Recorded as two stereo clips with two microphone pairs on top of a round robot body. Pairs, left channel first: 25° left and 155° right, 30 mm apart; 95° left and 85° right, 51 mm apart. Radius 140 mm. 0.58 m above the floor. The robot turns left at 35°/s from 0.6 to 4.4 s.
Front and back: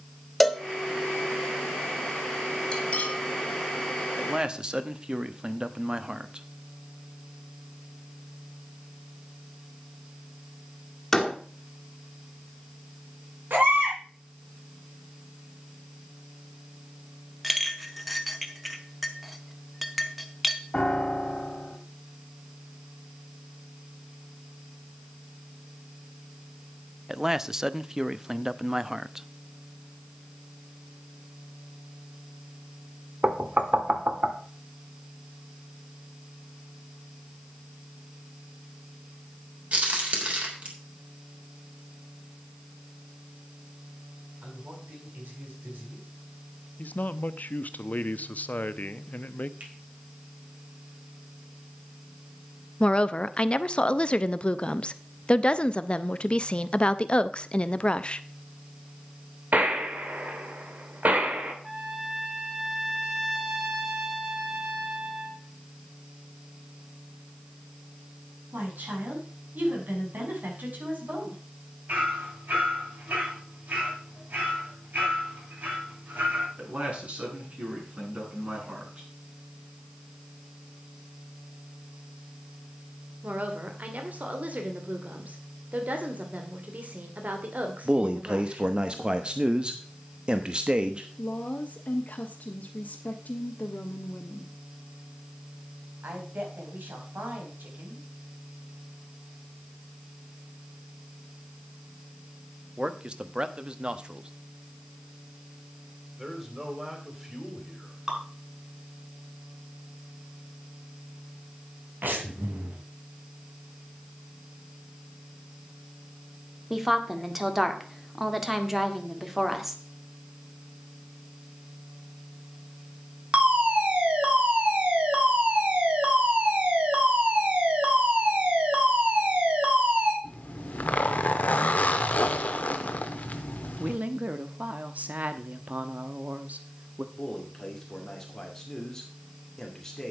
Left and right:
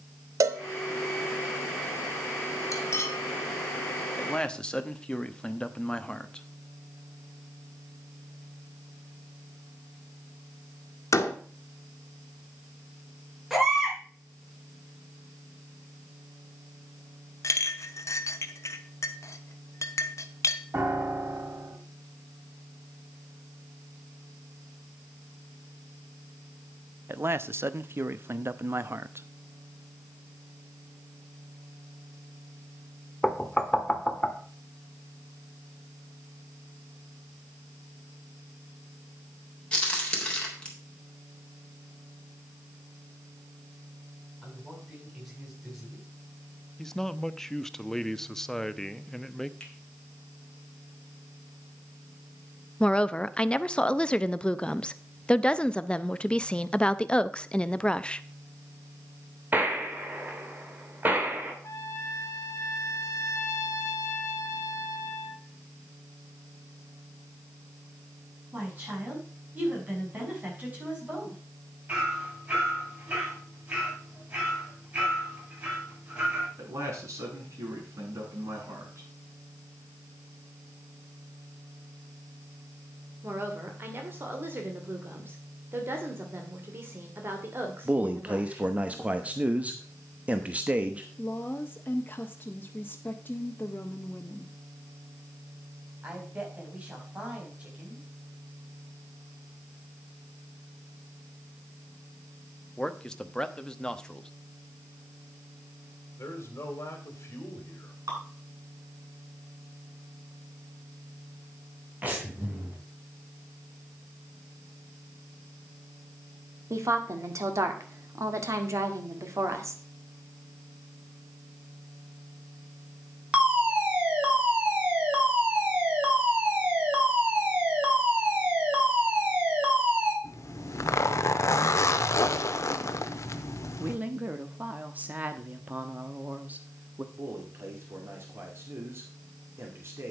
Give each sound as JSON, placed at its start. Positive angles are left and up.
{"t": 0.4, "sound": "a cowbell", "azimuth_deg": -60, "distance_m": 0.7}
{"t": 2.7, "sound": "cutlery clinking", "azimuth_deg": 80, "distance_m": 1.4}
{"t": 4.2, "sound": "a man speaking", "azimuth_deg": 170, "distance_m": 1.2}
{"t": 11.1, "sound": "a door slam", "azimuth_deg": 105, "distance_m": 1.7}
{"t": 13.5, "sound": "a baby crying", "azimuth_deg": -165, "distance_m": 5.0}
{"t": 17.4, "sound": "a clink", "azimuth_deg": 115, "distance_m": 0.9}
{"t": 20.7, "sound": "a piano", "azimuth_deg": -35, "distance_m": 1.0}
{"t": 27.1, "sound": "a man speaking", "azimuth_deg": -100, "distance_m": 0.7}
{"t": 33.2, "sound": "knocking", "azimuth_deg": 170, "distance_m": 1.3}
{"t": 39.7, "sound": "a crack", "azimuth_deg": 165, "distance_m": 4.0}
{"t": 44.4, "sound": "a man speaking", "azimuth_deg": -170, "distance_m": 5.5}
{"t": 46.8, "sound": "a man speaking", "azimuth_deg": 20, "distance_m": 0.8}
{"t": 49.6, "sound": "a finger snap", "azimuth_deg": 165, "distance_m": 3.0}
{"t": 52.8, "sound": "a woman speaking", "azimuth_deg": 55, "distance_m": 0.7}
{"t": 59.5, "sound": "a gunshot", "azimuth_deg": -140, "distance_m": 2.0}
{"t": 61.6, "sound": "a trumpet", "azimuth_deg": 120, "distance_m": 1.6}
{"t": 68.5, "sound": "a woman speaking", "azimuth_deg": -145, "distance_m": 6.0}
{"t": 71.9, "sound": "hammering", "azimuth_deg": -145, "distance_m": 8.0}
{"t": 76.6, "sound": "a man speaking", "azimuth_deg": -115, "distance_m": 7.0}
{"t": 83.2, "sound": "a woman speaking", "azimuth_deg": -130, "distance_m": 2.0}
{"t": 87.8, "sound": "a man speaking", "azimuth_deg": -140, "distance_m": 1.2}
{"t": 91.2, "sound": "a woman speaking", "azimuth_deg": 50, "distance_m": 1.1}
{"t": 96.0, "sound": "a woman speaking", "azimuth_deg": -150, "distance_m": 4.5}
{"t": 102.8, "sound": "a man speaking", "azimuth_deg": 165, "distance_m": 1.2}
{"t": 106.2, "sound": "a man speaking", "azimuth_deg": 130, "distance_m": 3.0}
{"t": 108.1, "sound": "dripping", "azimuth_deg": -90, "distance_m": 6.0}
{"t": 112.0, "sound": "breathing", "azimuth_deg": -145, "distance_m": 3.0}
{"t": 116.7, "sound": "a woman speaking", "azimuth_deg": -80, "distance_m": 2.0}
{"t": 123.3, "sound": "a fire alarm", "azimuth_deg": -150, "distance_m": 3.5}
{"t": 130.2, "sound": "a zipper", "azimuth_deg": 65, "distance_m": 0.5}
{"t": 133.8, "sound": "a woman speaking", "azimuth_deg": -140, "distance_m": 1.1}
{"t": 137.2, "sound": "a man speaking", "azimuth_deg": -55, "distance_m": 2.5}